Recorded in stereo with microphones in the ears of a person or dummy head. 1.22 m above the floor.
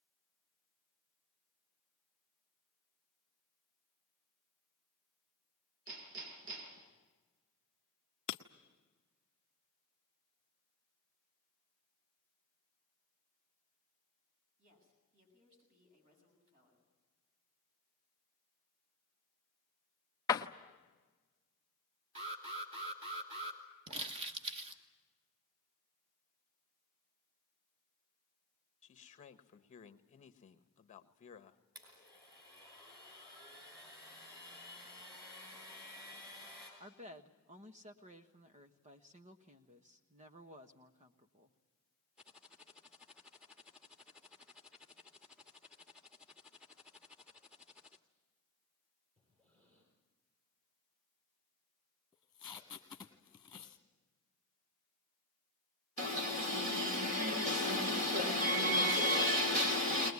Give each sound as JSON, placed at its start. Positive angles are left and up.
{"t": 5.9, "sound": "hammering", "side_deg": -75, "distance_m": 5.0}
{"t": 8.3, "sound": "breaking glass", "side_deg": 35, "distance_m": 0.8}
{"t": 14.6, "sound": "a woman speaking", "side_deg": -45, "distance_m": 7.5}
{"t": 20.3, "sound": "a door slam", "side_deg": 20, "distance_m": 0.8}
{"t": 22.1, "sound": "an alarm", "side_deg": -35, "distance_m": 3.0}
{"t": 23.9, "sound": "crumpling", "side_deg": -30, "distance_m": 1.4}
{"t": 28.8, "sound": "a man speaking", "side_deg": 35, "distance_m": 1.3}
{"t": 31.8, "sound": "a blender", "side_deg": -20, "distance_m": 6.5}
{"t": 36.8, "sound": "a woman speaking", "side_deg": -35, "distance_m": 1.2}
{"t": 42.2, "sound": "typing on a keyboard", "side_deg": -5, "distance_m": 1.2}
{"t": 49.2, "sound": "breathing", "side_deg": -35, "distance_m": 7.0}
{"t": 52.1, "sound": "tape being pulled", "side_deg": 5, "distance_m": 1.8}
{"t": 56.0, "sound": "an alarm", "side_deg": -45, "distance_m": 2.0}